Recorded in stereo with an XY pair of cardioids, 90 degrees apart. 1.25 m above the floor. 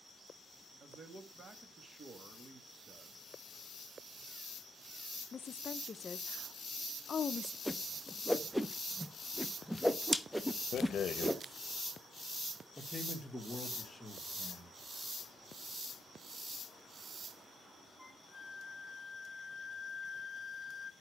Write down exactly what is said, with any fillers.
As they looked back at the shore, Leaf said, Missus Spencer says, oh, Mister Okay. I came into the world to show kindness.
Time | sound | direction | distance
0.8 | a man speaking | 45° right | 1.7 m
5.3 | a woman speaking | 45° left | 0.6 m
7.7 | a whoosh | 5° right | 0.6 m
10.7 | a rattle | 65° left | 0.8 m
12.8 | a man speaking | 10° left | 1.7 m
18.0 | a flute | 20° left | 0.9 m